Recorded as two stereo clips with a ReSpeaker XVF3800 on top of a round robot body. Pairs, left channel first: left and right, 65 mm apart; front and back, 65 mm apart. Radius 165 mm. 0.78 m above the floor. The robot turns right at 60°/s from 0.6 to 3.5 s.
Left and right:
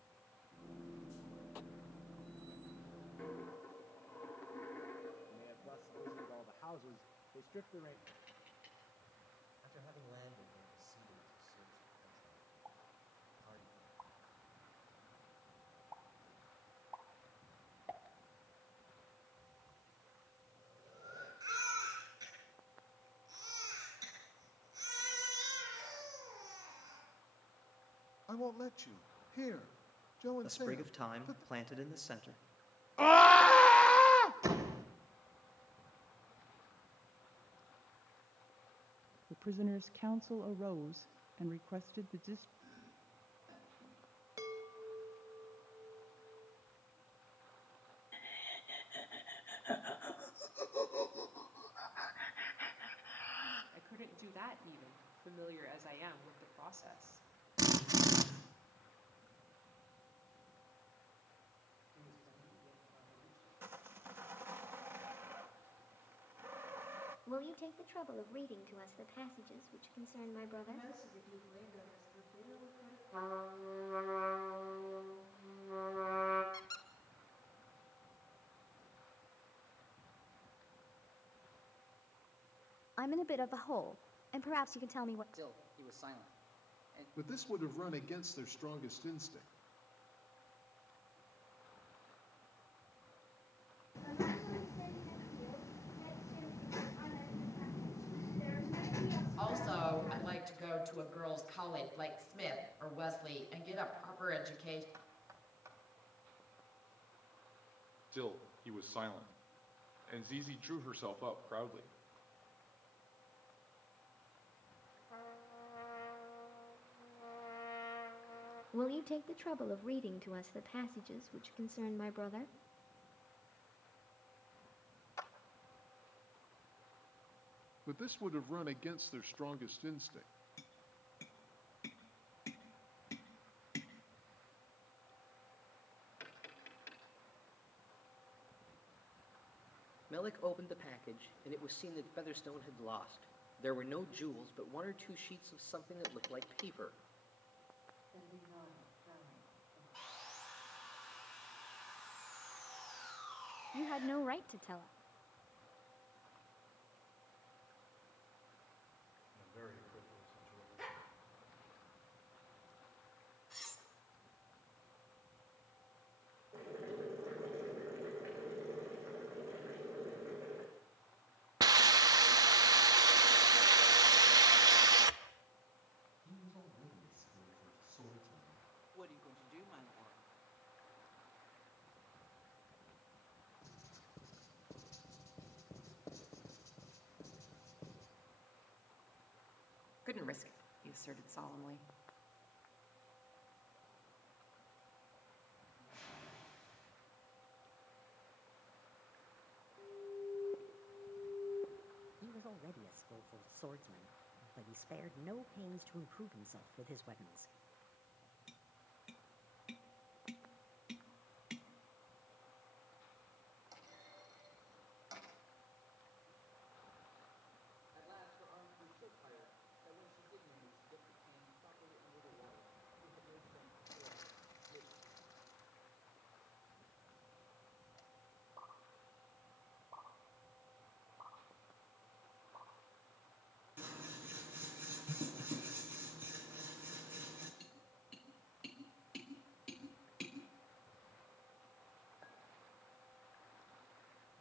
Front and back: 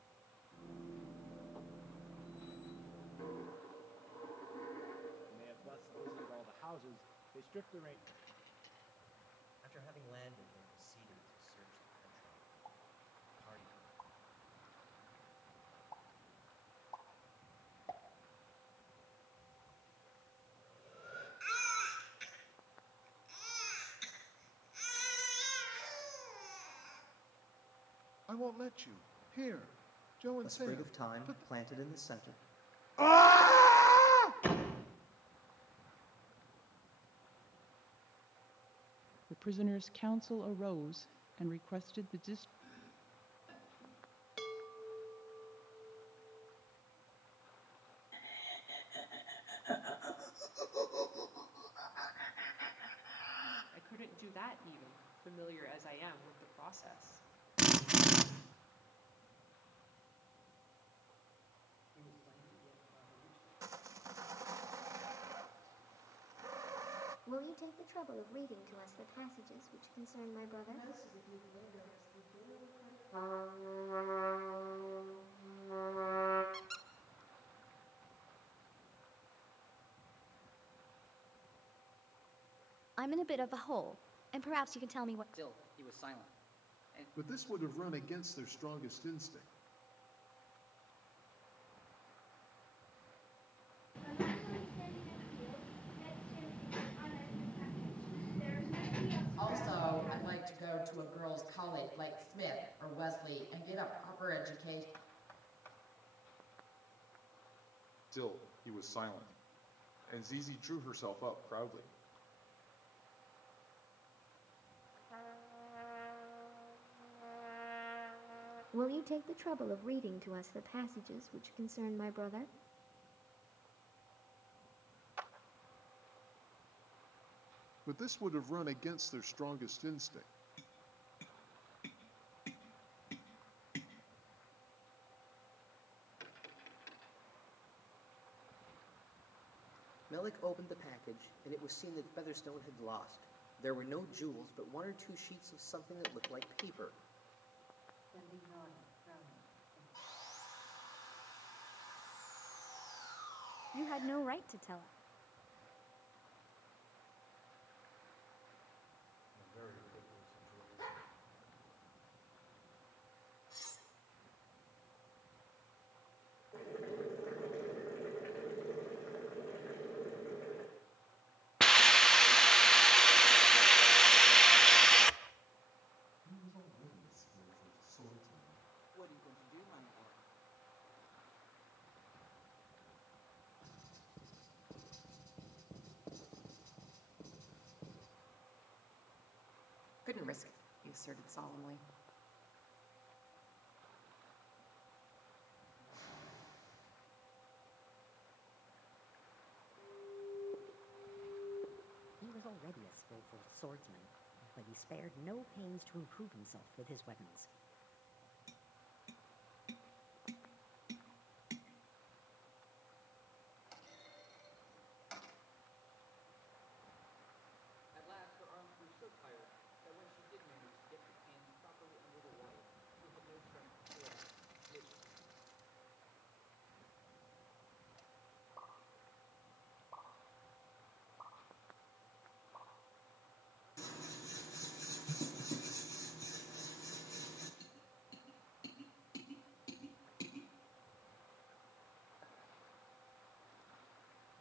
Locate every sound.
3.2 s a dropped coin: 15° left, 3.5 m; by 6.3 s 30° left, 3.5 m
5.3 s a man speaking: 90° left, 1.2 m
8.1 s tapping: 20° right, 10 m
9.6 s a man speaking: 85° right, 3.5 m
12.7 s a pop: 25° right, 1.5 m
19.4 s breathing: 75° right, 8.5 m
21.4 s a baby crying: 85° right, 8.5 m
28.3 s a man speaking: 115° left, 1.4 m
30.4 s a man speaking: 5° right, 1.5 m
33.0 s a scream: 20° left, 2.0 m
34.4 s a door slam: 60° right, 3.5 m
39.3 s a woman speaking: 80° right, 0.5 m
42.6 s chopping: 65° right, 7.5 m
44.4 s a chime: 85° right, 1.9 m
48.1 s laughter: 35° left, 2.5 m
53.7 s a woman speaking: 50° right, 2.5 m
57.6 s a drill: 105° right, 1.3 m
62.0 s a man speaking: 70° right, 5 m
63.6 s sawing: 145° right, 0.7 m
67.3 s a woman speaking: 35° left, 2.5 m
70.7 s a woman speaking: 10° left, 8.5 m
73.1 s a trumpet: 20° right, 10 m
76.5 s a squeak: 85° left, 1.8 m
83.0 s a woman speaking: 95° left, 0.7 m
85.3 s a man speaking: 70° right, 2.5 m
87.2 s a man speaking: 45° left, 1.9 m
94.0 s a child speaking: 65° left, 0.7 m
99.4 s a woman speaking: straight ahead, 8 m
104.9 s knocking: 50° right, 4 m
108.1 s a man speaking: 25° right, 2 m
115.1 s a trumpet: 80° left, 1.0 m
118.7 s a woman speaking: 155° left, 1.0 m
125.2 s a clap: 120° left, 1.6 m
127.9 s a man speaking: 150° right, 0.8 m
130.6 s tapping: 50° left, 1.0 m
136.2 s tapping: 40° left, 3.5 m
140.1 s a man speaking: 30° left, 1.9 m
146.0 s tapping: 70° right, 1.0 m
148.1 s a woman speaking: 70° right, 4.5 m
149.9 s sawing: 5° left, 9 m
153.7 s a woman speaking: 35° left, 0.7 m
159.3 s a man speaking: 25° left, 4.5 m
160.8 s a dog barking: 5° right, 4 m
163.5 s cutlery clinking: 5° left, 3 m
166.5 s boiling: 45° right, 10 m
171.6 s a hiss: 80° right, 0.6 m
176.2 s a man speaking: 25° right, 9 m
178.9 s a woman speaking: straight ahead, 2.5 m
183.6 s writing: 50° left, 3.5 m
190.1 s a woman speaking: 35° left, 2.5 m
195.7 s a whoosh: 10° left, 7 m
199.8 s an alarm: 35° left, 3 m
202.2 s a man speaking: 50° right, 1.1 m
208.5 s tapping: 170° right, 1.0 m
213.7 s a clunk: 80° right, 7.5 m
217.9 s a man speaking: 80° right, 3.5 m
223.8 s crumpling: 100° left, 2 m
228.6 s a pop: 80° right, 6 m
233.8 s scissors: 35° right, 4.5 m
237.6 s tapping: 10° left, 4.5 m
242.2 s a clink: 30° right, 4 m